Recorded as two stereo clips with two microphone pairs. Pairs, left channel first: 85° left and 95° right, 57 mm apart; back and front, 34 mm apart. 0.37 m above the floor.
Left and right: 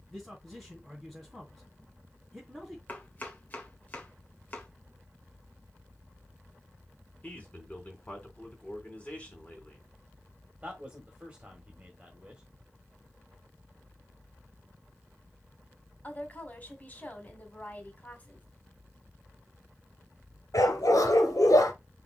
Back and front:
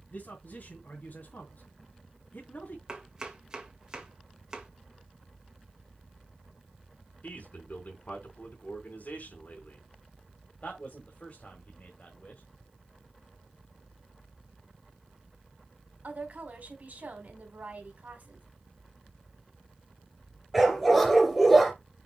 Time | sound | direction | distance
0.1 | a man speaking | 175° left | 2.5 m
2.9 | chopping | 55° left | 1.7 m
7.2 | a man speaking | 150° left | 3.5 m
10.6 | a man speaking | 160° right | 2 m
16.0 | a woman speaking | 25° left | 2.5 m
20.5 | a dog barking | 90° left | 1.7 m